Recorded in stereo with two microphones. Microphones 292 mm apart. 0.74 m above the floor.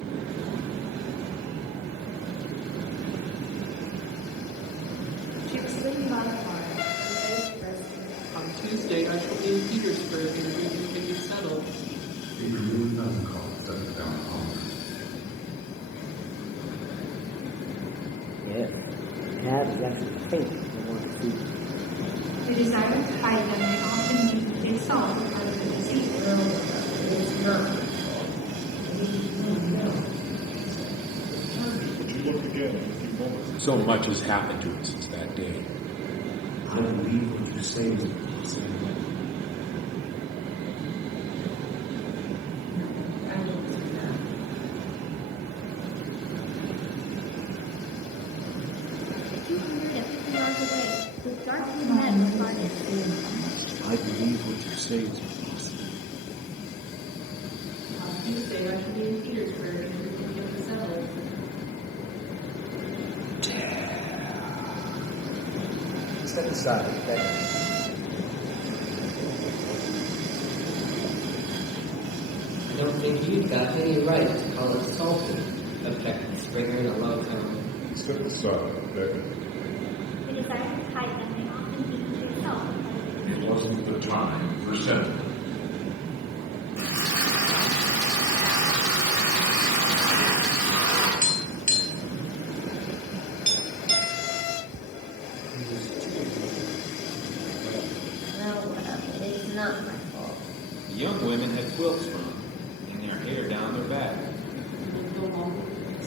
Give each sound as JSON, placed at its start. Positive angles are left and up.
{"t": 5.5, "sound": "a woman speaking", "side_deg": -45, "distance_m": 1.3}
{"t": 8.3, "sound": "a woman speaking", "side_deg": -65, "distance_m": 1.3}
{"t": 12.4, "sound": "a man speaking", "side_deg": 10, "distance_m": 4.0}
{"t": 18.4, "sound": "a man speaking", "side_deg": 5, "distance_m": 0.6}
{"t": 22.5, "sound": "a woman speaking", "side_deg": 60, "distance_m": 1.7}
{"t": 26.1, "sound": "a woman speaking", "side_deg": -70, "distance_m": 2.5}
{"t": 29.3, "sound": "a man speaking", "side_deg": -20, "distance_m": 2.5}
{"t": 32.0, "sound": "a man speaking", "side_deg": -25, "distance_m": 0.9}
{"t": 33.6, "sound": "a man speaking", "side_deg": 15, "distance_m": 0.9}
{"t": 36.6, "sound": "a man speaking", "side_deg": 35, "distance_m": 2.0}
{"t": 42.7, "sound": "a woman speaking", "side_deg": 30, "distance_m": 3.0}
{"t": 49.5, "sound": "a woman speaking", "side_deg": 40, "distance_m": 0.6}
{"t": 51.6, "sound": "a woman speaking", "side_deg": -30, "distance_m": 1.1}
{"t": 53.8, "sound": "a man speaking", "side_deg": -35, "distance_m": 0.6}
{"t": 58.0, "sound": "a woman speaking", "side_deg": -55, "distance_m": 4.0}
{"t": 63.4, "sound": "whispering", "side_deg": 20, "distance_m": 1.0}
{"t": 66.2, "sound": "a man speaking", "side_deg": 10, "distance_m": 1.0}
{"t": 72.7, "sound": "a man speaking", "side_deg": -20, "distance_m": 2.5}
{"t": 77.9, "sound": "a man speaking", "side_deg": 25, "distance_m": 1.0}
{"t": 80.3, "sound": "a woman speaking", "side_deg": 5, "distance_m": 2.0}
{"t": 83.2, "sound": "a man speaking", "side_deg": -55, "distance_m": 3.0}
{"t": 86.8, "sound": "sawing", "side_deg": -75, "distance_m": 2.5}
{"t": 91.2, "sound": "tapping", "side_deg": 25, "distance_m": 1.4}
{"t": 95.5, "sound": "a man speaking", "side_deg": -55, "distance_m": 3.0}
{"t": 98.3, "sound": "a woman speaking", "side_deg": 0, "distance_m": 1.3}
{"t": 100.9, "sound": "a man speaking", "side_deg": -20, "distance_m": 1.2}
{"t": 104.8, "sound": "a woman speaking", "side_deg": 70, "distance_m": 1.6}